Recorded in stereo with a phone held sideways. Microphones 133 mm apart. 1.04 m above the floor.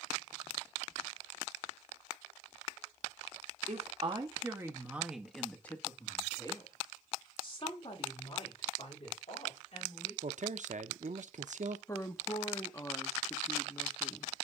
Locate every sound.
3.7 s a woman speaking: 50° right (ahead or behind), 1.7 m; by 10.1 s 55° left (ahead or behind), 5 m
10.2 s a man speaking: 65° right (ahead or behind), 0.6 m
11.9 s a woman speaking: 25° left (ahead or behind), 1.2 m